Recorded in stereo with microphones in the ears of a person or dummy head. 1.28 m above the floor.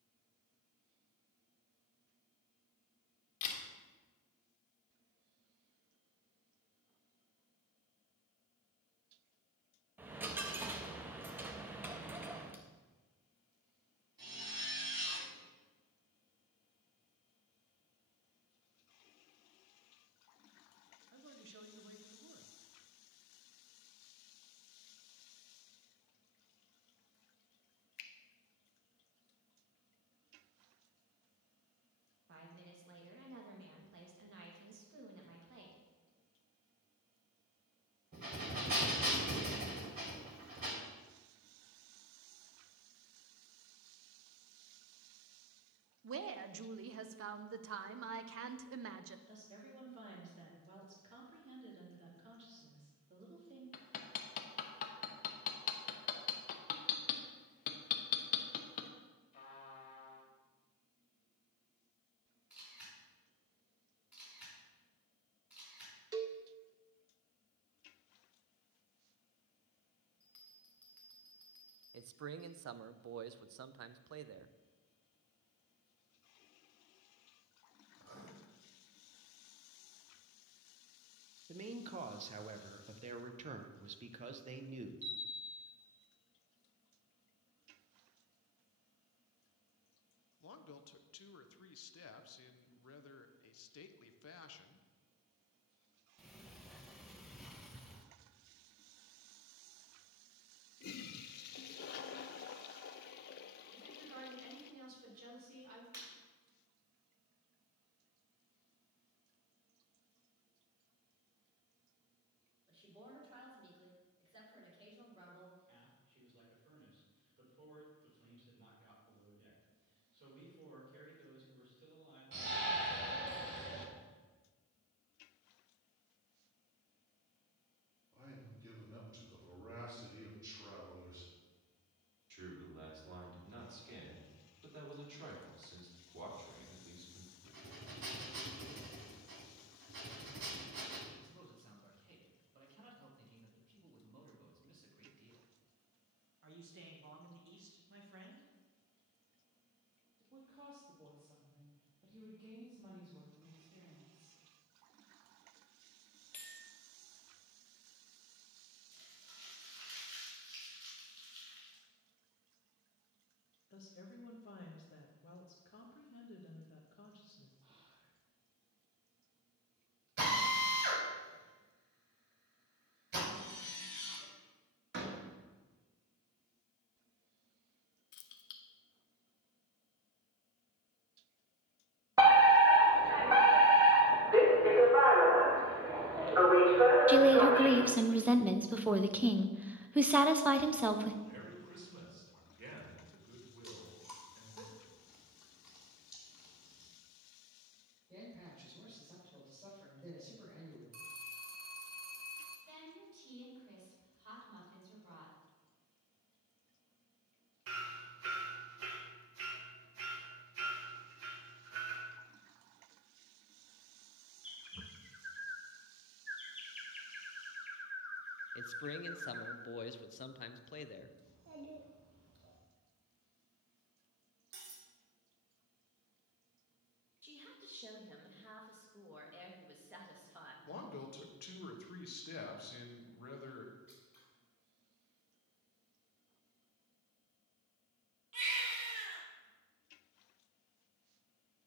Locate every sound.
3.4 s a camera shutter: 45° left (ahead or behind), 1.5 m
10.0 s a dropped coin: 10° right (ahead or behind), 0.7 m
14.2 s a zipper: 20° right (ahead or behind), 4.5 m
21.1 s a man speaking: 55° right (ahead or behind), 1.1 m
28.0 s a finger snap: 45° left (ahead or behind), 0.7 m
32.3 s a woman speaking: 60° right (ahead or behind), 1.8 m
38.1 s breathing: 40° right (ahead or behind), 2.5 m
46.0 s a woman speaking: 60° right (ahead or behind), 0.6 m
49.3 s a woman speaking: 35° right (ahead or behind), 2.5 m
53.7 s hammering: 45° left (ahead or behind), 0.9 m
59.3 s a trumpet: 35° left (ahead or behind), 1.6 m
62.5 s a camera shutter: 10° right (ahead or behind), 4.5 m
66.1 s a cowbell: 20° right (ahead or behind), 0.7 m
70.2 s a bell: 10° left (ahead or behind), 1.1 m
71.9 s a man speaking: 75° right (ahead or behind), 0.5 m
78.0 s writing: 75° right (ahead or behind), 2.5 m
81.5 s a man speaking: 35° right (ahead or behind), 0.8 m
85.0 s a chime: 5° right (ahead or behind), 2.5 m
90.4 s a man speaking: 70° left (ahead or behind), 0.8 m
96.2 s a sliding door: centre (ahead or behind), 0.8 m
100.8 s a toilet flushing: 55° left (ahead or behind), 0.5 m
103.7 s a woman speaking: 45° right (ahead or behind), 3 m
105.9 s breaking glass: 15° right (ahead or behind), 3.5 m
112.7 s a woman speaking: 30° right (ahead or behind), 3.5 m
115.7 s a man speaking: 50° right (ahead or behind), 5 m
122.3 s a shout: 60° right (ahead or behind), 4.5 m
128.1 s a man speaking: 15° right (ahead or behind), 3 m
132.3 s a man speaking: 55° right (ahead or behind), 4 m
137.4 s breathing: 60° right (ahead or behind), 2.5 m
141.2 s a man speaking: 40° right (ahead or behind), 3 m
146.4 s a man speaking: 60° right (ahead or behind), 1.8 m
150.2 s a woman speaking: 25° right (ahead or behind), 2.0 m
156.3 s a bell: 15° left (ahead or behind), 1.2 m
158.9 s crumpling: 20° right (ahead or behind), 5 m
163.7 s a woman speaking: 50° left (ahead or behind), 1.1 m
167.6 s whispering: 30° right (ahead or behind), 0.8 m
170.2 s a drill: 55° right (ahead or behind), 5 m
173.3 s a zipper: 10° left (ahead or behind), 2.5 m
174.9 s a door slam: 55° right (ahead or behind), 2 m
178.1 s keys jangling: 50° left (ahead or behind), 0.6 m
182.2 s a fire alarm: 15° right (ahead or behind), 1.4 m
187.1 s a woman speaking: 5° right (ahead or behind), 0.7 m
191.2 s a man speaking: 60° right (ahead or behind), 3 m
193.6 s chewing: 5° right (ahead or behind), 3 m
198.1 s a man speaking: 20° right (ahead or behind), 5 m
200.9 s a phone ringing: 50° right (ahead or behind), 1.1 m
202.7 s a woman speaking: 50° right (ahead or behind), 5 m
207.7 s hammering: 80° right, 1.4 m
214.4 s a bird: centre (ahead or behind), 0.8 m
218.6 s a man speaking: 45° left (ahead or behind), 0.6 m
221.2 s a child speaking: 60° right (ahead or behind), 1.1 m
224.5 s cutlery clinking: 65° right (ahead or behind), 1.9 m
227.2 s a woman speaking: 10° right (ahead or behind), 2 m
230.6 s a man speaking: 50° left (ahead or behind), 1.2 m
233.9 s scissors: 5° right (ahead or behind), 3 m
238.3 s a baby crying: 40° right (ahead or behind), 3 m